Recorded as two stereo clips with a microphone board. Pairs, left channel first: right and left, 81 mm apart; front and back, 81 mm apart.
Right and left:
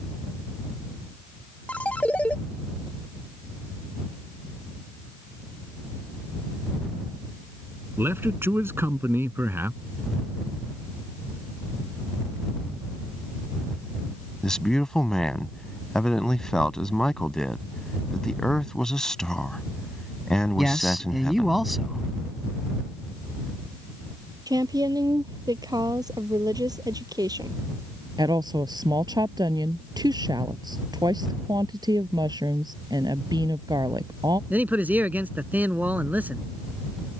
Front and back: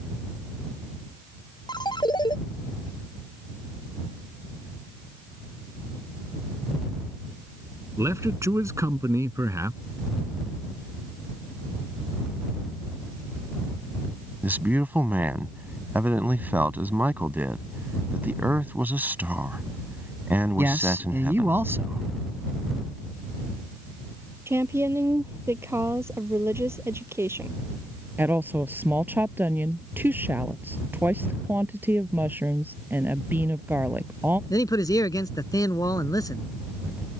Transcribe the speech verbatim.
Left it to his company, perhaps. This beautiful man evidently felt, as Michael did, that the earth was a star and was yes, set in heaven. Yes, and you also. Championing the cause of religious education. Add also a small chopped onion, two shallots, twice the quantity of mushrooms, and a bean of garlic. All. Then he put his ear against the thin wall and listened.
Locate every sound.
1.7 s a ringtone: 20° right
8.0 s a man speaking: 140° left
14.4 s a man speaking: 165° right
20.6 s a man speaking: 175° left
24.5 s a woman speaking: 125° left
28.2 s a woman speaking: 115° left
34.5 s a man speaking: 25° left